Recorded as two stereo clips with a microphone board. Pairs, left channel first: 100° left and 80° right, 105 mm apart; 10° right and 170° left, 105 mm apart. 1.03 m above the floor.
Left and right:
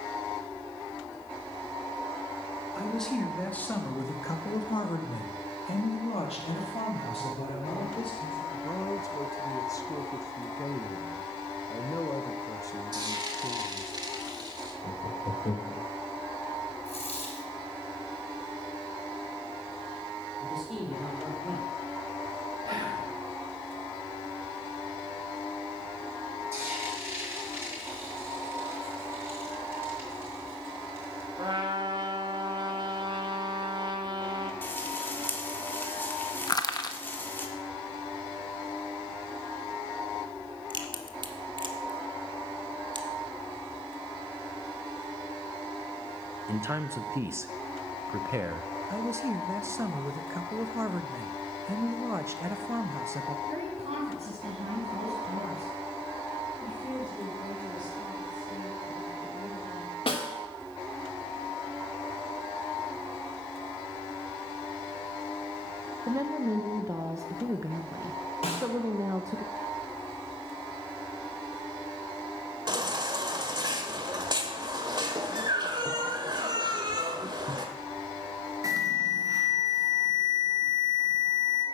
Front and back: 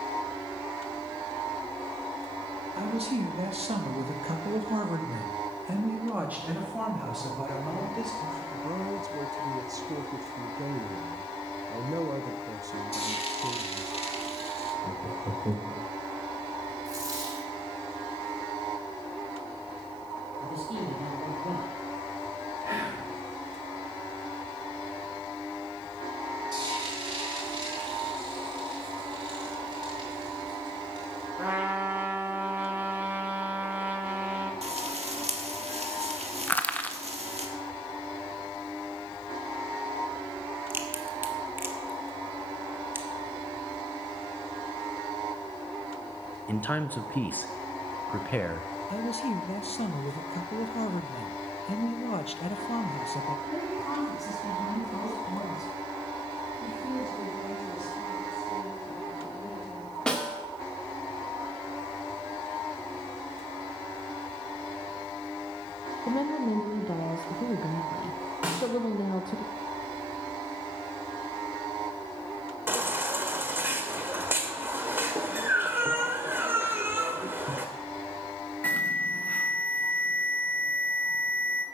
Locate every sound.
2.8 s a man speaking: 170° right, 2.5 m; by 8.4 s 75° left, 3.5 m
8.5 s a man speaking: 135° left, 0.9 m
12.9 s frying: 30° right, 1.8 m
14.8 s laughter: 110° left, 1.2 m
16.9 s a dropped coin: 115° left, 5 m
20.4 s a man speaking: 165° right, 1.8 m
22.6 s whispering: 125° right, 4 m
26.5 s frying: 150° right, 5.5 m
31.4 s a trumpet: 115° right, 1.7 m
34.6 s frying: 170° left, 1.5 m
36.5 s crushing: 60° left, 0.8 m
40.7 s a crack: 120° right, 1.2 m
46.5 s a man speaking: 65° right, 0.6 m
48.9 s a man speaking: 15° right, 0.8 m
53.5 s a woman speaking: 65° right, 7 m
56.6 s a woman speaking: 155° right, 3 m
60.1 s a snare drum: 70° left, 3 m
66.1 s a woman speaking: 30° right, 0.9 m
68.4 s a snare drum: 95° left, 3.5 m
72.7 s a baby crying: 120° right, 1.4 m
78.6 s an alarm: 75° right, 1.7 m